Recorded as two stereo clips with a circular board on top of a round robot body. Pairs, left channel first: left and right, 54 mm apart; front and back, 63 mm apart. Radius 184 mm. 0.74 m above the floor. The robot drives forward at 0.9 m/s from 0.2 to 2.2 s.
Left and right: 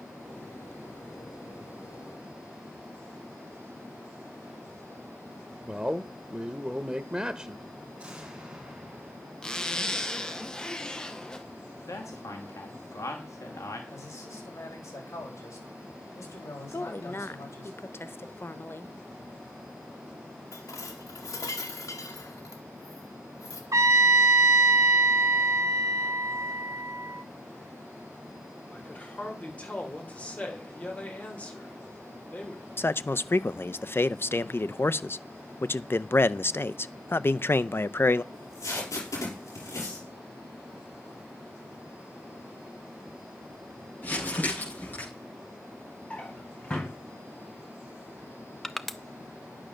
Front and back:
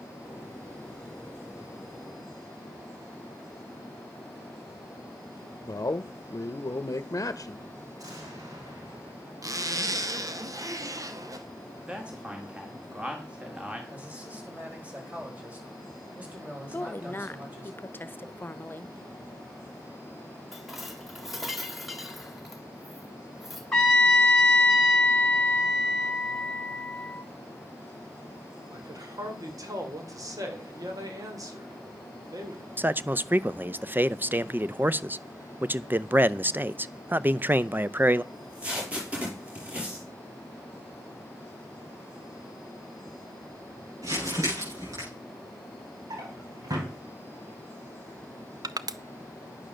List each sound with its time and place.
5.7 s a man speaking: 20° right, 0.9 m
8.0 s an explosion: 155° right, 3.5 m
9.4 s a zipper: 165° left, 1.6 m
11.8 s a man speaking: 110° left, 2.5 m
13.9 s a man speaking: 110° left, 4.5 m
16.7 s a woman speaking: 55° left, 1.1 m
20.5 s dishes clattering: 95° left, 1.9 m
23.7 s a trumpet: 85° right, 1.6 m
28.7 s a man speaking: 155° left, 3 m
32.8 s a man speaking: 125° left, 0.7 m
38.3 s tape being pulled: 110° left, 6 m
44.0 s crumpling: 150° left, 9.5 m
46.1 s a drawer: 160° left, 3.5 m
48.6 s crushing: 175° left, 0.6 m